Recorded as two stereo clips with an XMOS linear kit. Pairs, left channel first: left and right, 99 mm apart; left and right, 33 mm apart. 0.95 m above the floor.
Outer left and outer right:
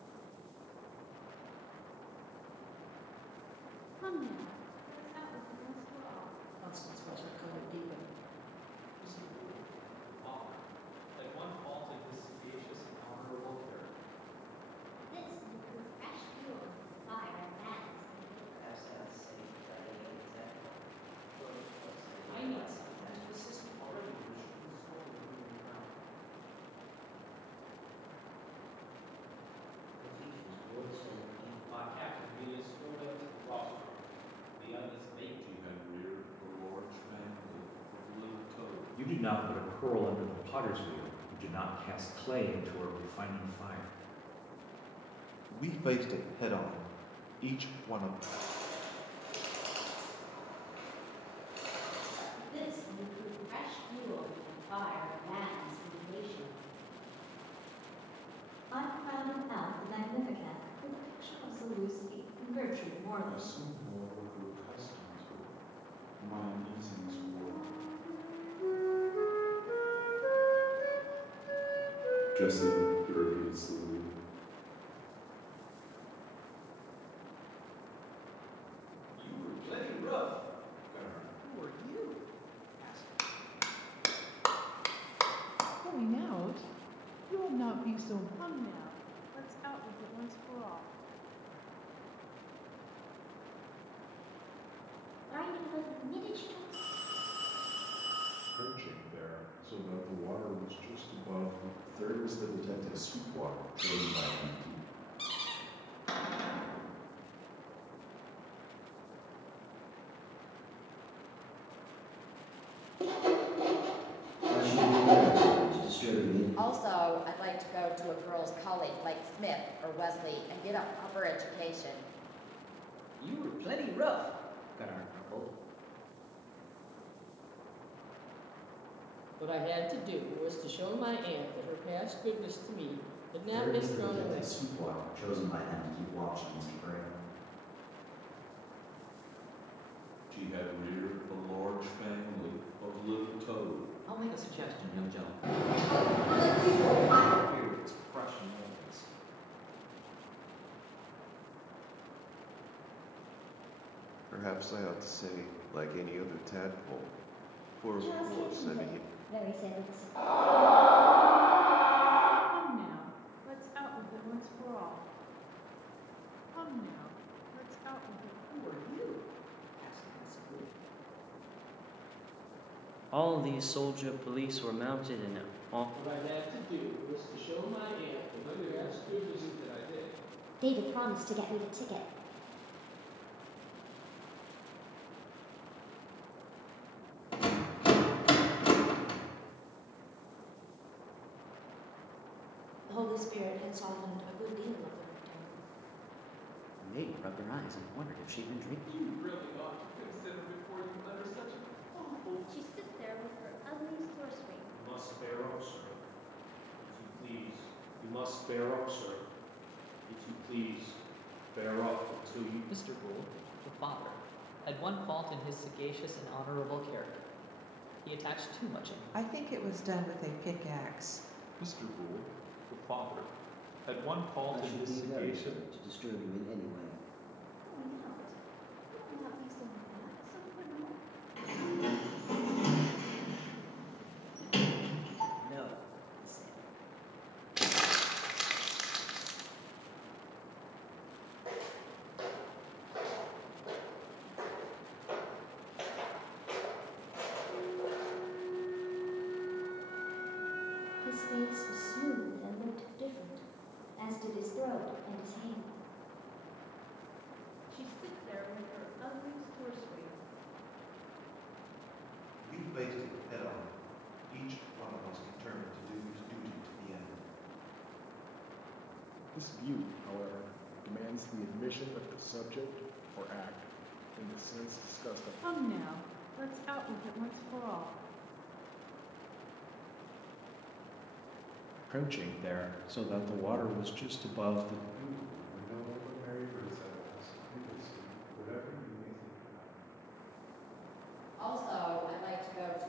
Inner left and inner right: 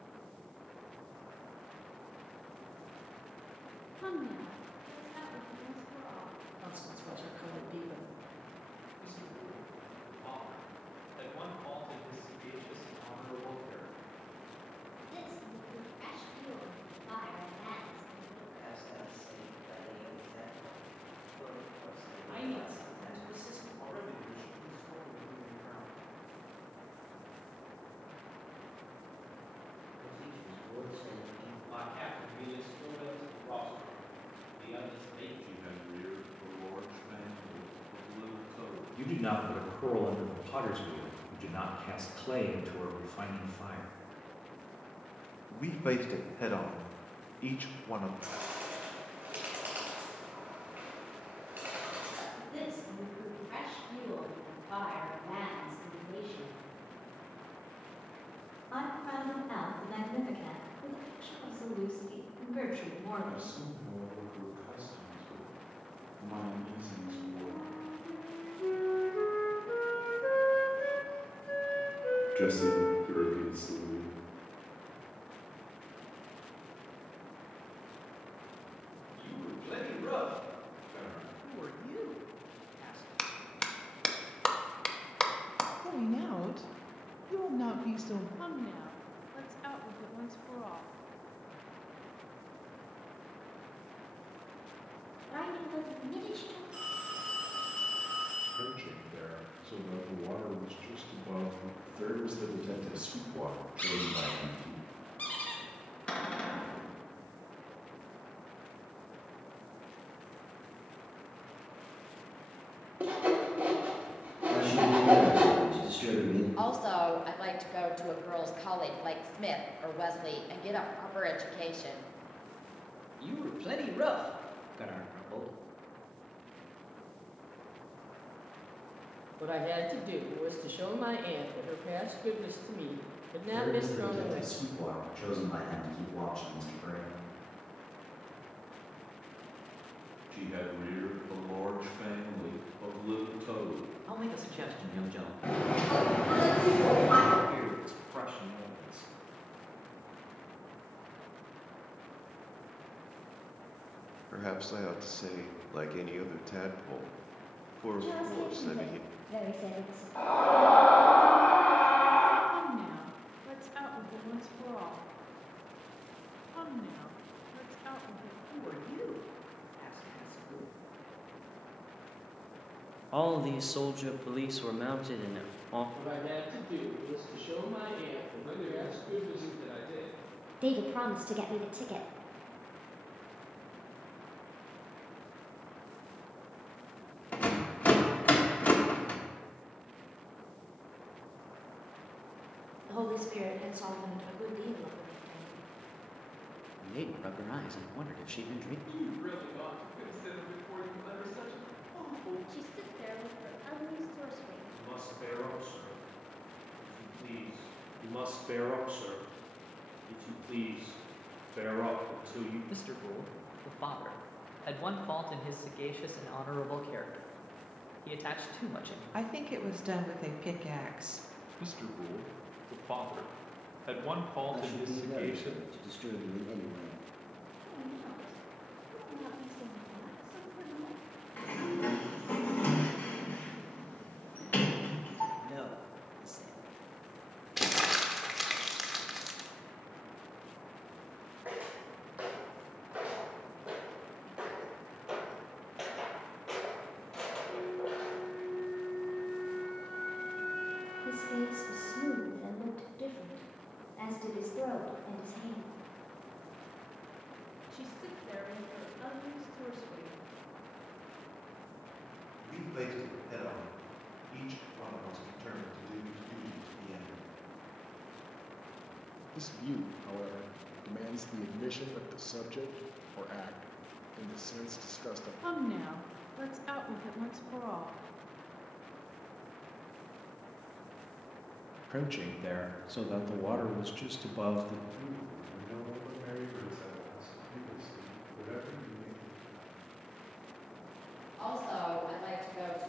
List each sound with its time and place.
4.0 s a woman speaking: 20° left (ahead or behind), 0.5 m; by 6.3 s 20° right (ahead or behind), 2 m
6.6 s a woman speaking: 65° right (ahead or behind), 1.6 m
9.0 s a man speaking: 60° left (ahead or behind), 1.5 m
15.0 s a woman speaking: 15° left (ahead or behind), 1.5 m
18.5 s a man speaking: 60° left (ahead or behind), 2 m
22.3 s a woman speaking: 55° right (ahead or behind), 1.9 m
23.8 s a man speaking: 65° left (ahead or behind), 3 m
30.0 s a man speaking: 65° right (ahead or behind), 3 m
31.7 s a man speaking: 50° left (ahead or behind), 3 m
35.4 s a man speaking: 60° right (ahead or behind), 1.7 m
39.0 s a man speaking: 40° left (ahead or behind), 0.9 m
45.5 s a man speaking: 65° left (ahead or behind), 0.7 m
48.2 s a bird: 80° right, 3.5 m
52.4 s a woman speaking: 10° left (ahead or behind), 3 m
58.7 s a woman speaking: 45° left (ahead or behind), 2.5 m
63.2 s a man speaking: 60° right (ahead or behind), 1.6 m
66.9 s a flute: 40° left (ahead or behind), 0.7 m
72.3 s a man speaking: 65° left (ahead or behind), 1.9 m
79.2 s a man speaking: 65° left (ahead or behind), 2.5 m
81.4 s a man speaking: 40° left (ahead or behind), 0.8 m
83.2 s a clap: 25° left (ahead or behind), 0.6 m
85.8 s a woman speaking: 15° left (ahead or behind), 0.6 m
88.4 s a woman speaking: 30° left (ahead or behind), 0.6 m
95.3 s a woman speaking: 15° left (ahead or behind), 1.6 m
96.7 s a phone ringing: 25° right (ahead or behind), 3.5 m
98.5 s a man speaking: 35° right (ahead or behind), 1.0 m
101.8 s a man speaking: 40° right (ahead or behind), 1.7 m
103.8 s a squeak: 70° left (ahead or behind), 1.1 m
106.1 s a cupboard door: 35° left (ahead or behind), 1.3 m
113.0 s sawing: 65° right (ahead or behind), 1.4 m
114.5 s a man speaking: 45° right (ahead or behind), 1.6 m
116.6 s a woman speaking: 30° left (ahead or behind), 0.8 m
123.2 s a man speaking: 25° right (ahead or behind), 0.9 m
129.4 s a woman speaking: 75° right (ahead or behind), 0.8 m
133.4 s a man speaking: 30° left (ahead or behind), 2.5 m
140.3 s a man speaking: 60° right (ahead or behind), 1.8 m
144.1 s a man speaking: 45° right (ahead or behind), 1.1 m
145.4 s a bird: 55° left (ahead or behind), 1.2 m
147.5 s a man speaking: 40° right (ahead or behind), 1.3 m
154.3 s a man speaking: 25° left (ahead or behind), 0.6 m
158.0 s a woman speaking: 60° left (ahead or behind), 0.7 m
160.2 s a scream: 65° left (ahead or behind), 1.9 m
162.5 s a woman speaking: 15° right (ahead or behind), 1.0 m
166.5 s a woman speaking: 30° left (ahead or behind), 0.6 m
168.5 s a man speaking: 65° left (ahead or behind), 1.1 m
173.1 s a man speaking: 10° right (ahead or behind), 0.5 m
175.9 s a woman speaking: 65° right (ahead or behind), 1.0 m
178.4 s a man speaking: 30° left (ahead or behind), 0.8 m
180.6 s a woman speaking: 45° right (ahead or behind), 0.6 m
187.3 s a rattle: 60° left (ahead or behind), 0.7 m
192.9 s a woman speaking: 60° right (ahead or behind), 1.1 m
196.8 s a man speaking: 30° left (ahead or behind), 0.6 m
198.9 s a woman speaking: 45° left (ahead or behind), 2.5 m
202.5 s a woman speaking: 5° left (ahead or behind), 0.8 m
204.7 s a man speaking: 75° left (ahead or behind), 1.7 m
208.0 s a man speaking: 50° right (ahead or behind), 0.8 m
212.7 s a man speaking: 55° left (ahead or behind), 0.7 m
219.1 s a woman speaking: 30° right (ahead or behind), 0.6 m
221.6 s a man speaking: 40° right (ahead or behind), 0.7 m
224.5 s a man speaking: 10° right (ahead or behind), 0.6 m
227.6 s a woman speaking: 30° right (ahead or behind), 1.1 m
231.4 s a sliding door: 85° left, 0.9 m
235.4 s a man speaking: 20° right (ahead or behind), 0.7 m
237.6 s crumpling: 5° right (ahead or behind), 0.8 m
241.4 s footsteps: 65° right (ahead or behind), 2.5 m; by 248.2 s 35° left (ahead or behind), 1.9 m
247.4 s a flute: 30° left (ahead or behind), 1.8 m
251.1 s a woman speaking: 55° left (ahead or behind), 1.3 m
257.7 s a woman speaking: 15° right (ahead or behind), 1.4 m
262.4 s a man speaking: 10° left (ahead or behind), 2.5 m
269.4 s a man speaking: 20° left (ahead or behind), 0.6 m
275.4 s a woman speaking: 20° right (ahead or behind), 0.5 m
281.9 s a man speaking: centre (ahead or behind), 0.7 m
284.9 s a man speaking: 30° right (ahead or behind), 3 m
291.4 s a woman speaking: 25° left (ahead or behind), 3 m